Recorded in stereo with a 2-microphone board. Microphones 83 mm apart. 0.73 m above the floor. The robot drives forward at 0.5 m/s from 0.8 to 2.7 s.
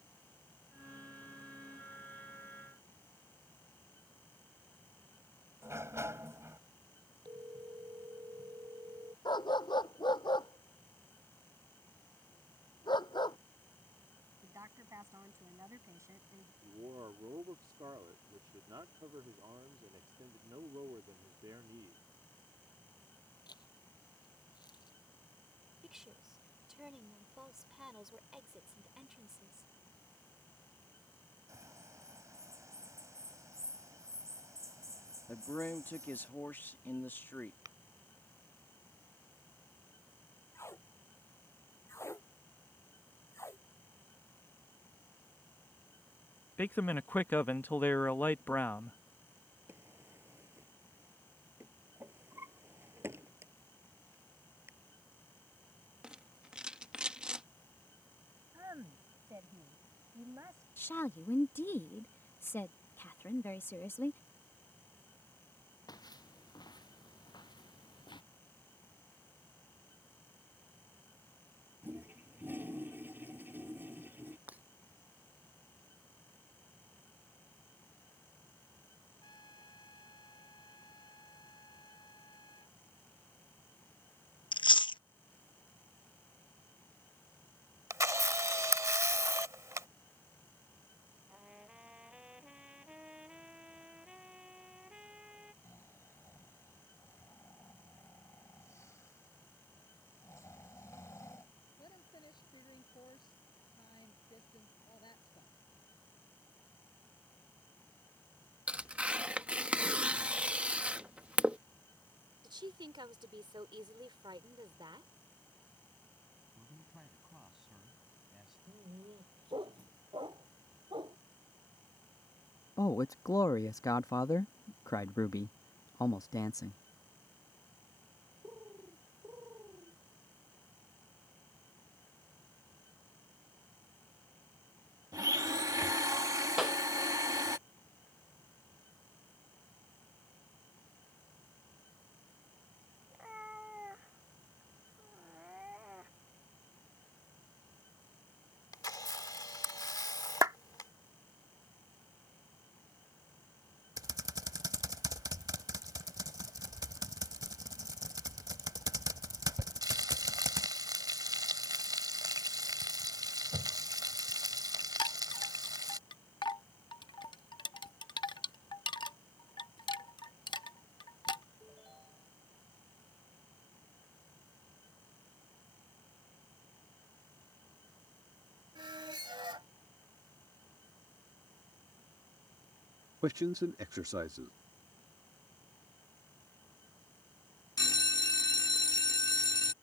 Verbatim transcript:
doctor passed on to another patient and he wore a robe of scarlet which did not cover his arms and extended no lower than his bare knees. Pictures, turning on false panels were exits and entrances. A groom took his horse in the street. Bake them in a quick oven till they are a light brown. Come, said he. You must. Shall you indeed? Said Catherine very seriously. Did she think I was to be so easily frightened as that? We're going to try to cross, sir. Yes. Oh, it's glorious, Godfather, cried Ruby, almost dancing. Questions and exercises.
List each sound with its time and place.
5.6 s a sliding door: 35° right (ahead or behind)
7.2 s a phone ringing: 55° right (ahead or behind)
9.2 s a dog barking: 65° left (ahead or behind)
14.4 s a woman speaking: 35° right (ahead or behind)
16.6 s a man speaking: 60° right (ahead or behind)
23.5 s a zipper: 60° left (ahead or behind)
25.8 s a woman speaking: 5° right (ahead or behind)
31.5 s a bird: 40° right (ahead or behind)
35.3 s a man speaking: 25° left (ahead or behind)
37.6 s tapping: 50° right (ahead or behind)
40.5 s tape being pulled: 35° left (ahead or behind)
46.6 s a man speaking: 25° left (ahead or behind)
49.7 s a drawer: 30° right (ahead or behind)
56.0 s a rattle: 10° right (ahead or behind)
58.5 s a woman speaking: 35° right (ahead or behind)
60.8 s a woman speaking: 30° left (ahead or behind)
65.9 s footsteps: 55° left (ahead or behind); by 68.2 s 70° left (ahead or behind)
71.8 s a toilet flushing: 25° right (ahead or behind)
74.5 s breaking glass: 20° right (ahead or behind)
79.2 s a trumpet: 60° left (ahead or behind)
84.5 s chewing: 80° left
87.9 s a camera shutter: 40° right (ahead or behind)
91.3 s a trumpet: 10° right (ahead or behind)
95.6 s snoring: 35° left (ahead or behind)
101.8 s a woman speaking: 60° left (ahead or behind)
108.7 s tearing paper: 15° right (ahead or behind)
112.4 s a woman speaking: 70° right (ahead or behind)
116.6 s a man speaking: 5° right (ahead or behind)
118.7 s a dog barking: 75° right (ahead or behind)
122.8 s a man speaking: 45° left (ahead or behind)
128.4 s a bird: 30° right (ahead or behind)
135.1 s a blender: 45° right (ahead or behind)
136.6 s a clap: 5° right (ahead or behind)
143.1 s a cat meowing: 15° right (ahead or behind)
148.7 s a camera shutter: 50° left (ahead or behind)
150.4 s a clap: 45° right (ahead or behind)
154.0 s typing on a keyboard: 50° right (ahead or behind)
159.8 s frying: 55° right (ahead or behind)
165.0 s a chime: 70° left (ahead or behind)
171.6 s a ringtone: centre (ahead or behind)
178.8 s a squeak: 75° right (ahead or behind)
183.2 s a man speaking: 50° right (ahead or behind)
187.8 s a bell: 50° left (ahead or behind)